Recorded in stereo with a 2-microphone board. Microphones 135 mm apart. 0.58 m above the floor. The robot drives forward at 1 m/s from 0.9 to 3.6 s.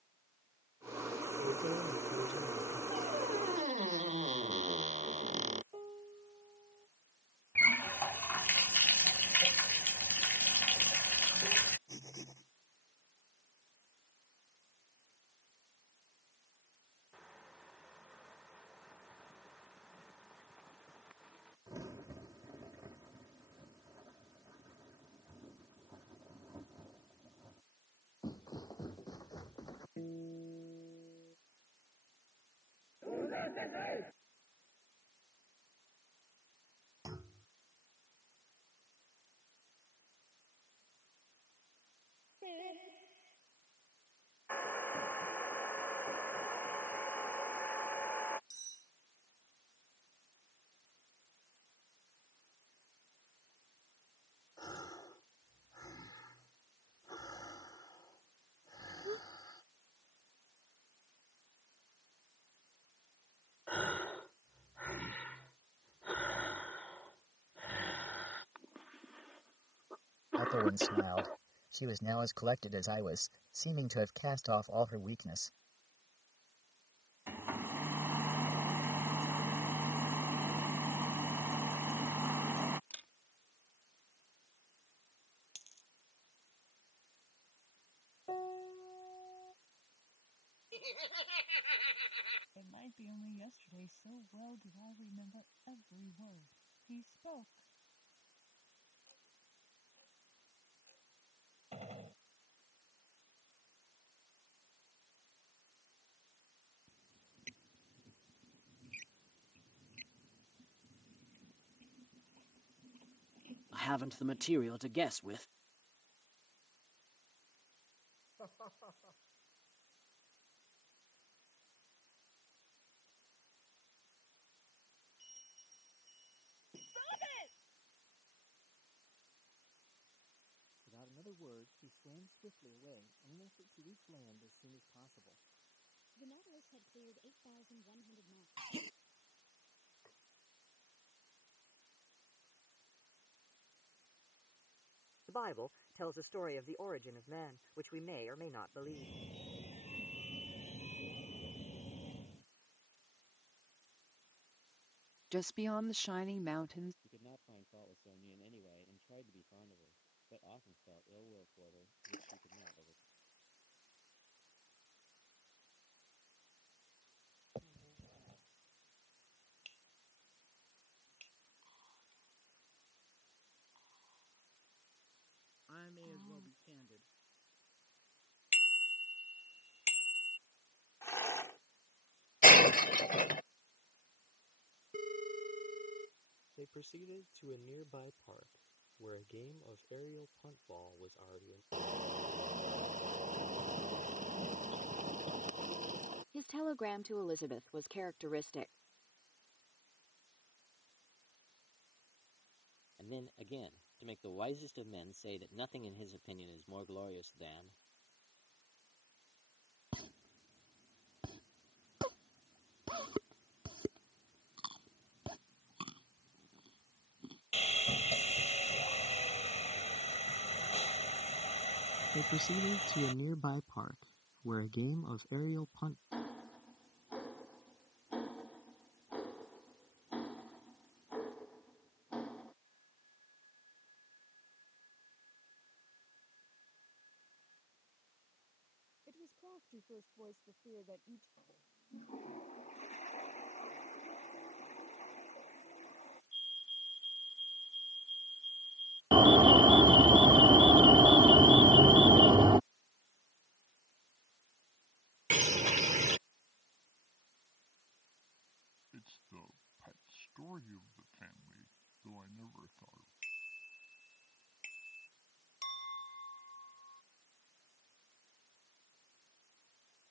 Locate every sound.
1.4 s keys jangling: 70° right (ahead or behind); by 2.8 s 30° right (ahead or behind)
2.9 s a squeak: 75° right (ahead or behind); by 5.6 s 65° right (ahead or behind)
5.7 s a piano: 45° right (ahead or behind)
7.5 s a running tap: 10° left (ahead or behind)
11.9 s writing: 20° left (ahead or behind)
17.1 s crushing: 5° right (ahead or behind)
21.7 s a crack: 25° right (ahead or behind)
28.2 s footsteps: 30° left (ahead or behind)
30.0 s a guitar: 85° left
33.0 s a shout: 15° left (ahead or behind)
37.0 s a clunk: 25° right (ahead or behind)
42.4 s singing: 75° right (ahead or behind)
44.5 s a hair dryer: 15° left (ahead or behind)
48.5 s cutlery clinking: 30° left (ahead or behind)
54.6 s a gasp: 30° left (ahead or behind)
59.0 s a gasp: 45° right (ahead or behind)
63.7 s a gasp: 10° left (ahead or behind)
68.5 s a cough: 5° right (ahead or behind)
70.4 s a man speaking: 30° right (ahead or behind)
77.3 s a hair dryer: 20° right (ahead or behind)
82.9 s a camera shutter: 10° left (ahead or behind)
85.5 s a dropped coin: 55° left (ahead or behind)
88.3 s a piano: 40° left (ahead or behind)
90.7 s laughter: 50° left (ahead or behind)
92.5 s a woman speaking: 65° left (ahead or behind)
99.1 s ticking: 15° left (ahead or behind)
101.7 s a gunshot: 55° right (ahead or behind)
106.9 s a squeak: 75° right (ahead or behind)
113.7 s a man speaking: 5° right (ahead or behind)
118.4 s laughter: 25° left (ahead or behind)
125.2 s a bell: 70° right (ahead or behind)
126.9 s a shout: 75° left (ahead or behind)
130.9 s a man speaking: 20° left (ahead or behind)
136.2 s a woman speaking: 65° left (ahead or behind)
138.6 s a gasp: 45° right (ahead or behind)
140.1 s tapping: 20° left (ahead or behind)
145.3 s a woman speaking: 20° left (ahead or behind)
148.8 s a phone ringing: 55° left (ahead or behind)
155.3 s a woman speaking: 5° right (ahead or behind)
157.0 s a man speaking: 50° left (ahead or behind)
162.0 s a splash: 80° left
167.6 s a finger snap: 60° right (ahead or behind)
171.6 s whispering: 40° right (ahead or behind)
175.7 s a woman speaking: 10° left (ahead or behind)
178.5 s a bicycle bell: 60° left (ahead or behind)
181.0 s a rattle: 20° left (ahead or behind)
182.4 s breaking glass: 80° left
184.9 s a phone ringing: 85° right
186.6 s a man speaking: 55° left (ahead or behind)
191.7 s crushing: 65° right (ahead or behind)
196.3 s a woman speaking: 10° left (ahead or behind)
203.0 s a man speaking: 50° left (ahead or behind)
209.9 s a pop: 35° right (ahead or behind)
214.6 s chewing: 45° right (ahead or behind)
217.5 s sawing: 55° left (ahead or behind)
222.1 s a man speaking: 35° left (ahead or behind)
226.1 s ticking: 10° left (ahead or behind)
232.6 s a flute: 55° left (ahead or behind)
239.1 s a woman speaking: 20° right (ahead or behind)
241.4 s a toilet flushing: 60° left (ahead or behind)
246.3 s a fire alarm: 75° right (ahead or behind)
249.1 s an alarm: 35° right (ahead or behind)
255.3 s a bird: 65° right (ahead or behind)
258.9 s a man speaking: 5° right (ahead or behind)
263.2 s a bicycle bell: 70° left (ahead or behind)
265.6 s a clink: 70° left (ahead or behind)